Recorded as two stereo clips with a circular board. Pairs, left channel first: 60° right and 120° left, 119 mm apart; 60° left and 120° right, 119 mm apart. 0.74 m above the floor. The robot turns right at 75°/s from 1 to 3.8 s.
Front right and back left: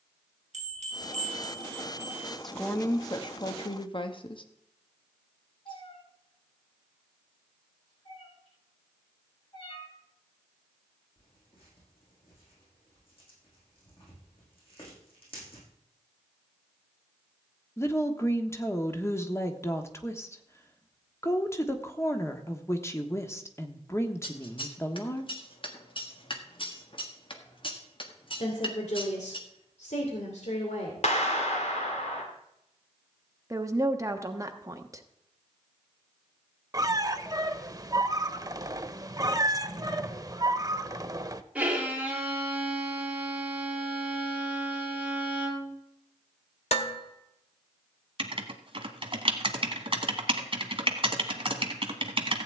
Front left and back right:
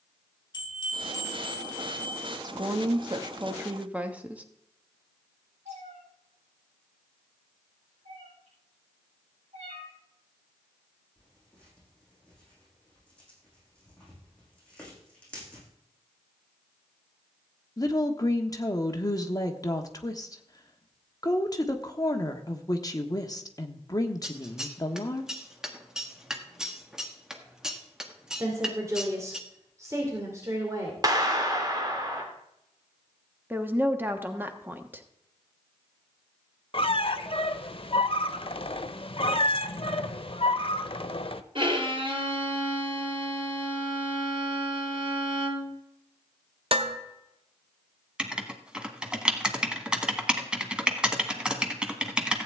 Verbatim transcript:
Scorning such paltry devices. Little green toad, whose leg doth twist, go to the corner of which you wist, and bring to me the large. Then said Virgilius, say to him straightway. There was no doubt on that point.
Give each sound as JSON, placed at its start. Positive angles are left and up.
{"t": 0.5, "sound": "a bell", "azimuth_deg": 110, "distance_m": 2.5}
{"t": 2.4, "sound": "a woman speaking", "azimuth_deg": -150, "distance_m": 1.1}
{"t": 5.7, "sound": "a cat meowing", "azimuth_deg": -105, "distance_m": 5.5}
{"t": 11.2, "sound": "tearing paper", "azimuth_deg": -20, "distance_m": 7.5}
{"t": 17.8, "sound": "a woman speaking", "azimuth_deg": 5, "distance_m": 1.3}
{"t": 24.2, "sound": "scissors", "azimuth_deg": -40, "distance_m": 1.4}
{"t": 28.4, "sound": "a woman speaking", "azimuth_deg": -60, "distance_m": 2.5}
{"t": 31.0, "sound": "a clap", "azimuth_deg": -65, "distance_m": 2.5}
{"t": 33.5, "sound": "a woman speaking", "azimuth_deg": 175, "distance_m": 1.2}
{"t": 36.7, "sound": "a squeak", "azimuth_deg": 70, "distance_m": 0.6}
{"t": 41.5, "sound": "a violin", "azimuth_deg": -160, "distance_m": 2.5}
{"t": 46.7, "sound": "dishes clattering", "azimuth_deg": -85, "distance_m": 1.6}
{"t": 48.2, "sound": "writing", "azimuth_deg": 160, "distance_m": 1.4}